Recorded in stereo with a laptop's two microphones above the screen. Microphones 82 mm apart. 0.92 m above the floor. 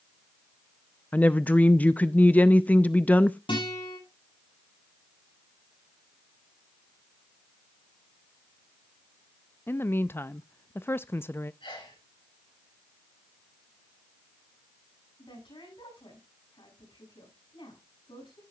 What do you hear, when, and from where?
1.1 s a woman speaking: 20° left (ahead or behind), 0.5 m
3.5 s a guitar: 85° left, 7.5 m
9.7 s a woman speaking: 25° left (ahead or behind), 0.7 m
11.6 s a sneeze: 80° left, 6 m
15.2 s a woman speaking: 85° left, 7.5 m